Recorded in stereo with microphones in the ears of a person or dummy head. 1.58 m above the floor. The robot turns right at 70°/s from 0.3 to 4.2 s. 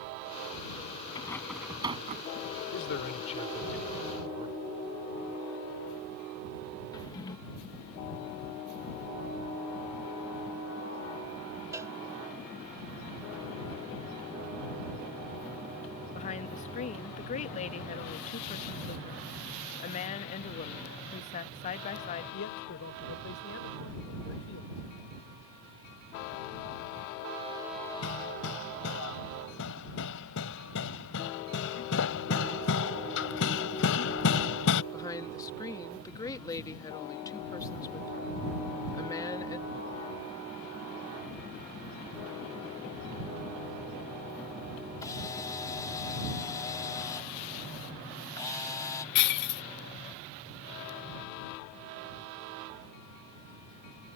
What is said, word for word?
Is there any chance I can get forward? Behind the screen, the Great Lady had only two persons with her, a man and a woman, who sat side by side. The expert also replaced the other one in their field. Behind the screen, the Great Lady had only two persons with her, a man and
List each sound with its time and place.
1.1 s a rattle: 160° left; by 2.5 s 110° right
2.7 s a man speaking: 110° left; by 4.6 s 145° right
6.9 s a drawer: 15° left (ahead or behind)
11.7 s a cowbell: 15° right (ahead or behind)
16.1 s a woman speaking: 35° left (ahead or behind)
22.3 s a man speaking: 65° left (ahead or behind)
28.0 s hammering: 65° left (ahead or behind)
34.9 s a woman speaking: 20° left (ahead or behind)
45.0 s a camera shutter: 20° left (ahead or behind)
49.1 s breaking glass: 50° left (ahead or behind)